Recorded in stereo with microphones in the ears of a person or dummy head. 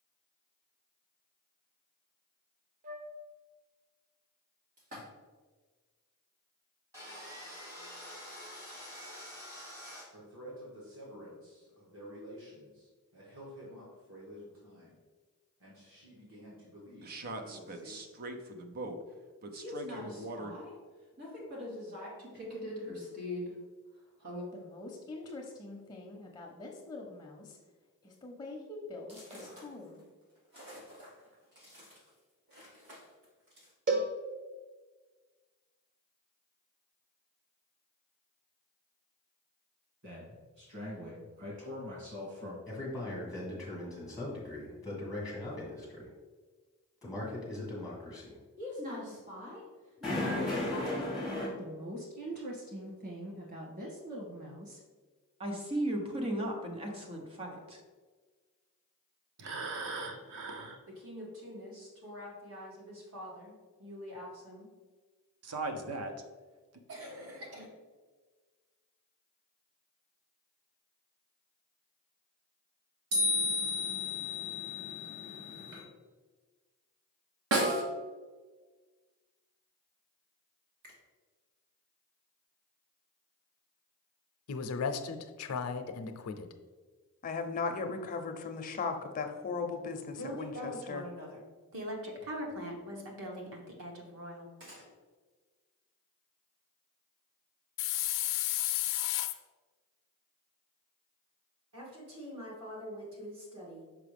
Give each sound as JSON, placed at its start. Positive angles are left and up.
{"t": 2.8, "sound": "a flute", "side_deg": -40, "distance_m": 0.6}
{"t": 4.8, "sound": "a splash", "side_deg": -45, "distance_m": 2.5}
{"t": 6.9, "sound": "sawing", "side_deg": -15, "distance_m": 2.5}
{"t": 10.1, "sound": "a man speaking", "side_deg": -65, "distance_m": 1.6}
{"t": 17.0, "sound": "a man speaking", "side_deg": -50, "distance_m": 0.7}
{"t": 19.6, "sound": "a woman speaking", "side_deg": -55, "distance_m": 2.5}
{"t": 22.2, "sound": "a woman speaking", "side_deg": -45, "distance_m": 2.5}
{"t": 24.5, "sound": "a woman speaking", "side_deg": 20, "distance_m": 0.7}
{"t": 29.1, "sound": "footsteps", "side_deg": -35, "distance_m": 2.5}
{"t": 33.9, "sound": "a cowbell", "side_deg": -40, "distance_m": 0.6}
{"t": 40.0, "sound": "a man speaking", "side_deg": -65, "distance_m": 2.5}
{"t": 42.7, "sound": "a man speaking", "side_deg": -5, "distance_m": 1.8}
{"t": 48.6, "sound": "a woman speaking", "side_deg": -40, "distance_m": 1.7}
{"t": 50.0, "sound": "knocking", "side_deg": 0, "distance_m": 1.6}
{"t": 51.6, "sound": "a woman speaking", "side_deg": -55, "distance_m": 1.8}
{"t": 55.4, "sound": "a woman speaking", "side_deg": -30, "distance_m": 1.0}
{"t": 59.4, "sound": "breathing", "side_deg": -70, "distance_m": 0.6}
{"t": 60.9, "sound": "a woman speaking", "side_deg": -70, "distance_m": 2.0}
{"t": 65.4, "sound": "a man speaking", "side_deg": -80, "distance_m": 0.8}
{"t": 66.9, "sound": "a cough", "side_deg": -75, "distance_m": 1.4}
{"t": 73.1, "sound": "a chime", "side_deg": -55, "distance_m": 1.5}
{"t": 77.5, "sound": "a snare drum", "side_deg": -70, "distance_m": 1.2}
{"t": 80.8, "sound": "a finger snap", "side_deg": -50, "distance_m": 2.0}
{"t": 84.5, "sound": "a man speaking", "side_deg": 80, "distance_m": 0.6}
{"t": 87.2, "sound": "a woman speaking", "side_deg": 40, "distance_m": 0.6}
{"t": 90.1, "sound": "a woman speaking", "side_deg": -75, "distance_m": 1.8}
{"t": 91.7, "sound": "a woman speaking", "side_deg": -70, "distance_m": 1.2}
{"t": 94.6, "sound": "a gunshot", "side_deg": -60, "distance_m": 2.5}
{"t": 97.8, "sound": "a hiss", "side_deg": 65, "distance_m": 0.5}
{"t": 101.7, "sound": "a woman speaking", "side_deg": -90, "distance_m": 2.5}